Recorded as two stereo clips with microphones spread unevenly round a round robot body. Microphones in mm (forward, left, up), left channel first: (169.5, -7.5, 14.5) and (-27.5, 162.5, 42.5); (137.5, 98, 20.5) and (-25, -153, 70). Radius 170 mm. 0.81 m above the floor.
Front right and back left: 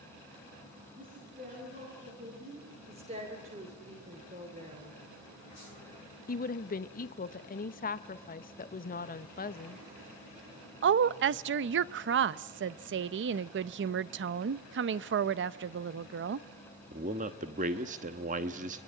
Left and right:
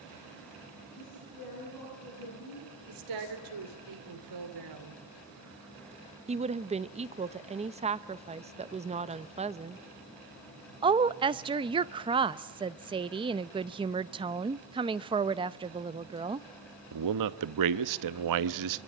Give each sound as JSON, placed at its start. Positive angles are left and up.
{"t": 1.0, "sound": "a woman speaking", "azimuth_deg": 85, "distance_m": 9.5}
{"t": 2.9, "sound": "a woman speaking", "azimuth_deg": -145, "distance_m": 3.5}
{"t": 6.3, "sound": "a woman speaking", "azimuth_deg": -50, "distance_m": 1.0}
{"t": 10.8, "sound": "a woman speaking", "azimuth_deg": 160, "distance_m": 0.5}
{"t": 16.9, "sound": "a man speaking", "azimuth_deg": -155, "distance_m": 0.9}